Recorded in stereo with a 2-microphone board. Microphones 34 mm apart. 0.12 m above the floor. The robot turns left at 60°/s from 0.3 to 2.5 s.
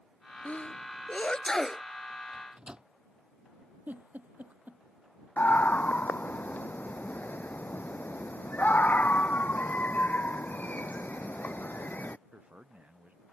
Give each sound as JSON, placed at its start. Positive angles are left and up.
{"t": 0.5, "sound": "a sneeze", "side_deg": 50}
{"t": 2.3, "sound": "a microwave", "side_deg": -20}
{"t": 3.9, "sound": "a giggle", "side_deg": -65}
{"t": 5.4, "sound": "a scream", "side_deg": 65}
{"t": 12.3, "sound": "a man speaking", "side_deg": -50}